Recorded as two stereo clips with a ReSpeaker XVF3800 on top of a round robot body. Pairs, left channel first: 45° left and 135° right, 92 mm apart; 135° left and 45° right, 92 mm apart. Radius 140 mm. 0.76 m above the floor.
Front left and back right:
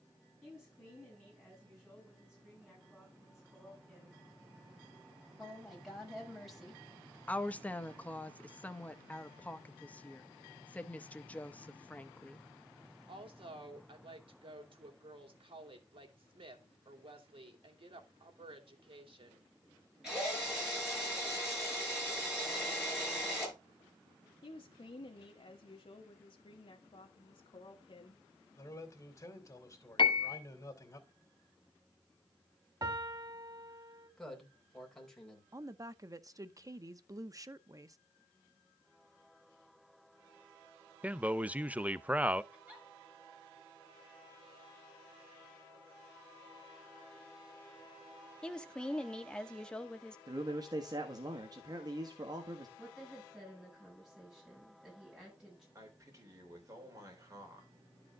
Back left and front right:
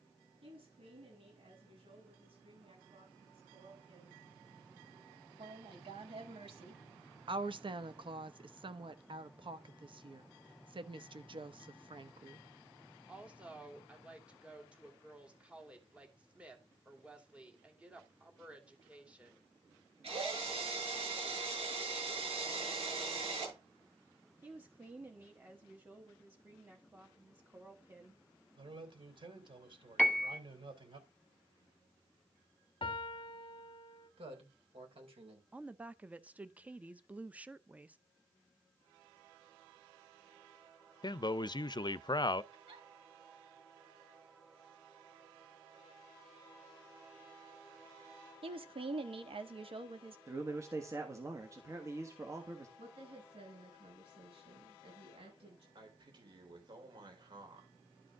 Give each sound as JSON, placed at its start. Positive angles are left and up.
{"t": 0.4, "sound": "a woman speaking", "azimuth_deg": -45, "distance_m": 7.0}
{"t": 5.4, "sound": "a woman speaking", "azimuth_deg": -45, "distance_m": 4.5}
{"t": 7.3, "sound": "a woman speaking", "azimuth_deg": -25, "distance_m": 1.1}
{"t": 13.1, "sound": "a woman speaking", "azimuth_deg": -120, "distance_m": 2.5}
{"t": 20.0, "sound": "a drill", "azimuth_deg": -50, "distance_m": 8.0}
{"t": 24.4, "sound": "a woman speaking", "azimuth_deg": 25, "distance_m": 1.5}
{"t": 28.6, "sound": "a man speaking", "azimuth_deg": -15, "distance_m": 3.5}
{"t": 30.0, "sound": "a piano", "azimuth_deg": 60, "distance_m": 1.5}
{"t": 32.8, "sound": "a piano", "azimuth_deg": 175, "distance_m": 0.7}
{"t": 34.2, "sound": "a man speaking", "azimuth_deg": -40, "distance_m": 4.0}
{"t": 35.5, "sound": "a woman speaking", "azimuth_deg": -110, "distance_m": 0.9}
{"t": 41.0, "sound": "a man speaking", "azimuth_deg": 155, "distance_m": 0.6}
{"t": 42.5, "sound": "a giggle", "azimuth_deg": -60, "distance_m": 3.5}
{"t": 48.4, "sound": "a woman speaking", "azimuth_deg": -35, "distance_m": 1.5}
{"t": 50.3, "sound": "a man speaking", "azimuth_deg": -95, "distance_m": 1.6}
{"t": 52.8, "sound": "a woman speaking", "azimuth_deg": -50, "distance_m": 7.5}
{"t": 55.8, "sound": "a man speaking", "azimuth_deg": -80, "distance_m": 3.5}